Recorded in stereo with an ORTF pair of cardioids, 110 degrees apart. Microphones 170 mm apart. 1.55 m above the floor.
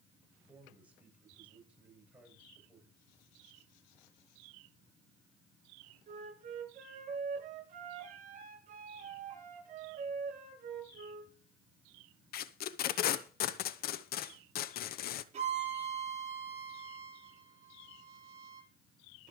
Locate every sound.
0.4 s a man speaking: 10° right, 8.5 m
6.1 s a flute: 50° right, 7 m
12.3 s tape being pulled: 65° left, 1.0 m
15.3 s a violin: 40° right, 9 m